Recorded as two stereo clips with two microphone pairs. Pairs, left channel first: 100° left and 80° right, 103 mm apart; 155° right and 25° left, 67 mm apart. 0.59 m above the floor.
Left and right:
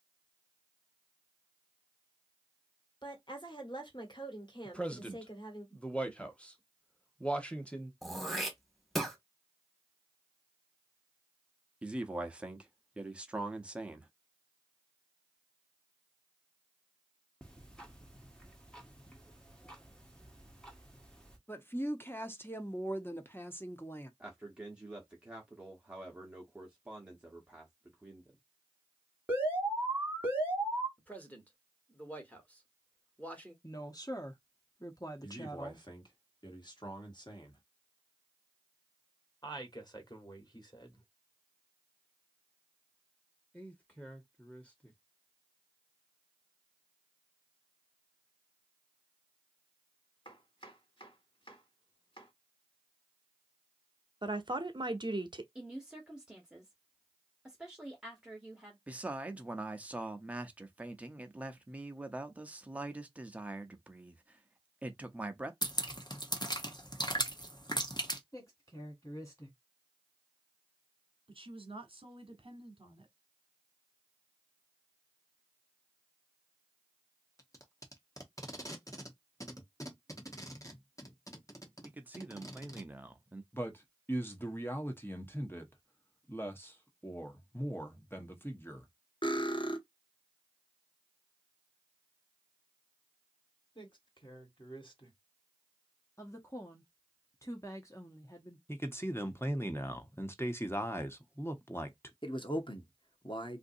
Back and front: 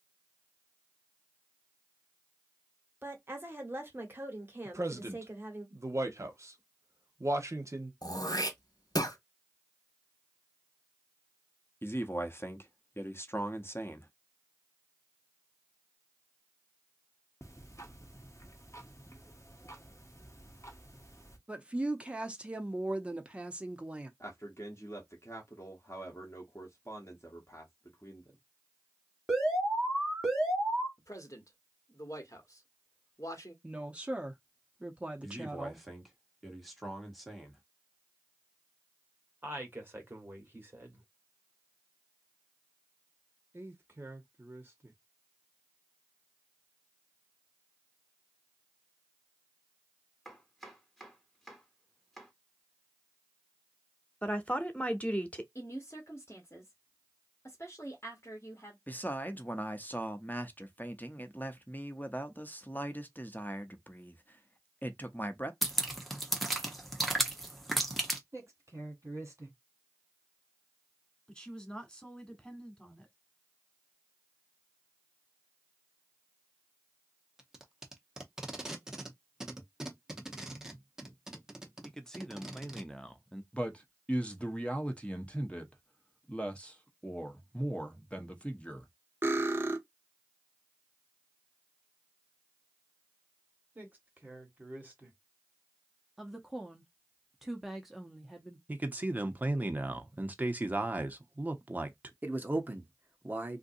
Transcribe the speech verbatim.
But as I had left my coat in camp President, for the sake of having... the White House, Washington... He's evil, I think, yet he's strong and sane. But few cast him more than a passing glance. After Genji left the capital, however, no correspondence ever passed between them. President, the White House, Washington... No, sir, replied the He's evil, I think, yet he's strong and sane. I guess I can wait, he said. Eighth characteristic. But I thought it my duty to... In new circumstances, especially after you have... Besides, when I saw Master fainting, it left me without the slightest desire to breathe. It took my breath. Sixth characteristic. But she was not solely dependent on it. He could see them plainly now, and... But... Is the reality intended less or more than the figure? Sixth characteristic. Of the corn, two bags only had been... He could see them plainly now, and Stacy's eyes looked like... T- it was open, wide...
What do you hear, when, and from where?
3.0 s a woman speaking: 75° left, 1.4 m
4.7 s a man speaking: 25° left, 0.9 m
8.0 s throat clearing: 170° right, 1.0 m
11.8 s a man speaking: 150° right, 0.7 m
17.4 s ticking: 175° right, 1.0 m
21.5 s a woman speaking: 70° left, 0.6 m
24.2 s a man speaking: 150° right, 0.9 m
29.3 s an alarm: 55° right, 1.6 m
31.0 s a man speaking: 175° left, 1.4 m
33.6 s a woman speaking: 85° left, 0.7 m
35.2 s a man speaking: 115° left, 1.4 m
39.4 s a woman speaking: 70° left, 1.4 m
43.5 s a man speaking: 30° left, 0.8 m
50.2 s chopping: 120° left, 1.8 m
54.2 s a woman speaking: 95° right, 0.8 m
55.5 s a woman speaking: 155° right, 1.1 m
58.9 s a man speaking: 135° right, 0.6 m
65.6 s dripping: 120° left, 0.8 m
68.3 s a man speaking: 50° left, 1.8 m
71.3 s a woman speaking: 80° right, 1.2 m
77.4 s tape being pulled: 100° left, 0.9 m
81.8 s a man speaking: 95° right, 0.6 m
83.5 s a man speaking: 150° left, 0.9 m
89.2 s cutlery clinking: 75° left, 0.7 m
93.8 s a man speaking: 85° left, 1.5 m
96.2 s a woman speaking: 110° left, 0.7 m
98.7 s a man speaking: 60° left, 0.7 m
102.2 s a man speaking: 80° left, 0.9 m